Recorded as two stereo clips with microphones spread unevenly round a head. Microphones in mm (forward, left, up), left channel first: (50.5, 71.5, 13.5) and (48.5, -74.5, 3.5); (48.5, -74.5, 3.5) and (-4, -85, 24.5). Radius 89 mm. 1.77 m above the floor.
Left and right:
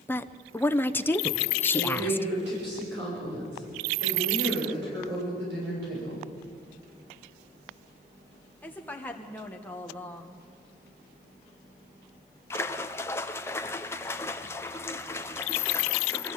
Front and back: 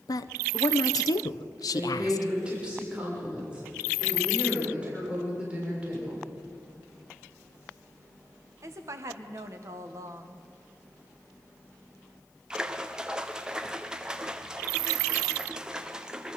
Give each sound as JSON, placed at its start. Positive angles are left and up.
{"t": 0.1, "sound": "a woman speaking", "azimuth_deg": 20, "distance_m": 0.8}
{"t": 1.7, "sound": "a woman speaking", "azimuth_deg": -100, "distance_m": 7.0}
{"t": 8.6, "sound": "a woman speaking", "azimuth_deg": 170, "distance_m": 1.2}
{"t": 12.5, "sound": "a splash", "azimuth_deg": 150, "distance_m": 0.6}